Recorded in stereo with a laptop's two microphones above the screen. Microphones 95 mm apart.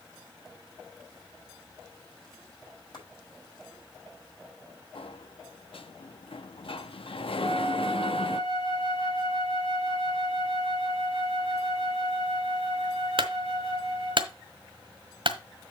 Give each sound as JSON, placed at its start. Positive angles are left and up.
{"t": 2.9, "sound": "chopping", "side_deg": 50, "distance_m": 6.0}
{"t": 5.0, "sound": "a sliding door", "side_deg": 70, "distance_m": 0.8}
{"t": 7.4, "sound": "a flute", "side_deg": 70, "distance_m": 2.0}
{"t": 13.2, "sound": "a clunk", "side_deg": -65, "distance_m": 1.4}